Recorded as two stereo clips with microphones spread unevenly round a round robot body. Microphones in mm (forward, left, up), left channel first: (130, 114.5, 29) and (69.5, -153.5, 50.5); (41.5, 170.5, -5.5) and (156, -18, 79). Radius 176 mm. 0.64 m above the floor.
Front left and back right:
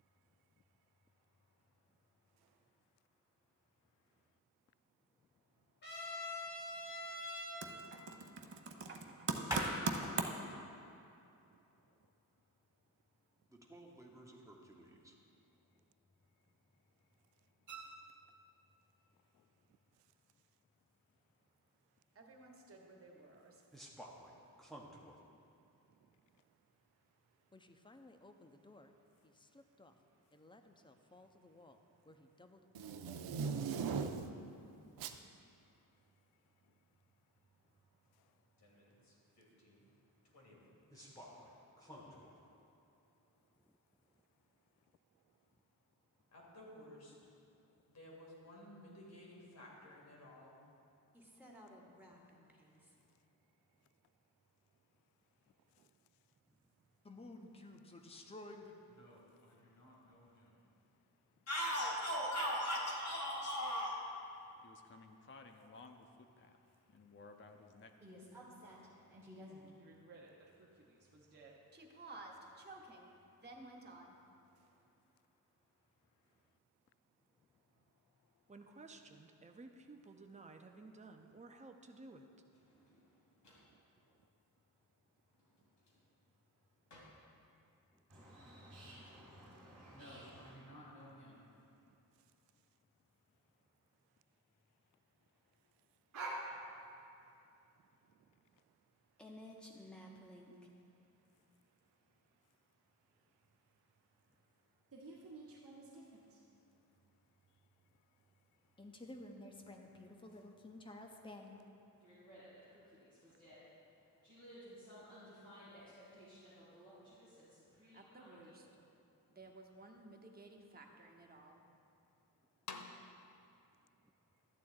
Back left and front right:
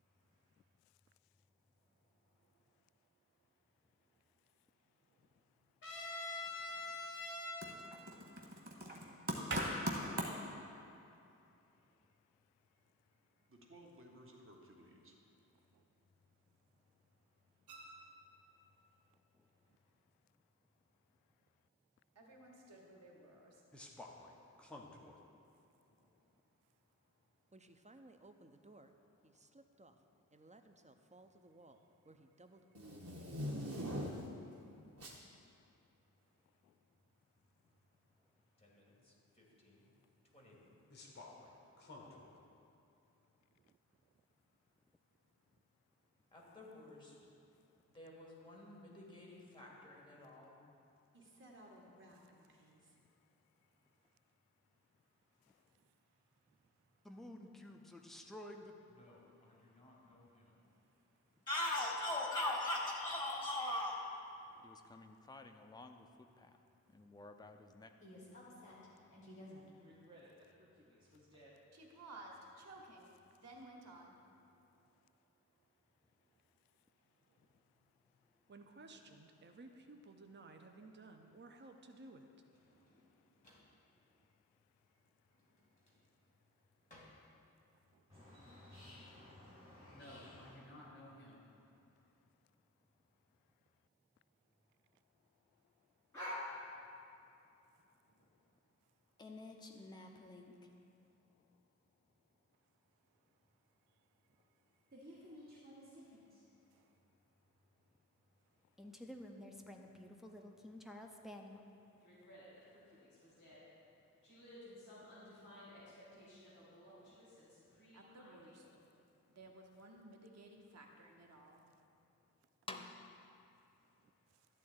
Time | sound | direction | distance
5.8 | a trumpet | 130° left | 2 m
7.6 | typing on a keyboard | 70° right | 0.7 m
9.5 | a door slam | 20° right | 2.5 m
13.5 | a man speaking | 20° right | 1.4 m
17.7 | a violin | 90° right | 1.1 m
22.1 | a woman speaking | 75° right | 1.4 m
23.7 | a man speaking | 160° left | 0.9 m
27.5 | a woman speaking | 15° left | 0.6 m
32.8 | tape being pulled | 110° right | 0.5 m
38.6 | a man speaking | 60° left | 3 m
40.9 | a man speaking | 155° left | 1.6 m
46.3 | a woman speaking | 55° left | 2.5 m
51.1 | a woman speaking | 20° right | 2.0 m
57.0 | a man speaking | 90° left | 0.7 m
58.9 | a man speaking | 65° left | 4 m
61.5 | a shout | 55° left | 3.5 m
64.6 | a man speaking | 85° left | 0.6 m
68.0 | a woman speaking | 175° left | 1.9 m
69.8 | a woman speaking | 145° right | 0.8 m
71.7 | a woman speaking | 50° right | 1.6 m
78.5 | a woman speaking | 65° right | 0.6 m
82.5 | a drawer | 65° left | 2.5 m
88.1 | a bird | 145° right | 2.5 m
89.9 | a man speaking | 100° left | 2.5 m
96.1 | a dog barking | 150° right | 1.6 m
99.2 | a woman speaking | 160° left | 0.7 m
104.9 | a woman speaking | 125° right | 1.4 m
108.8 | a woman speaking | 90° left | 0.8 m
112.0 | a woman speaking | 150° left | 4 m
117.9 | a woman speaking | 45° right | 1.2 m
122.7 | a snare drum | 45° left | 0.8 m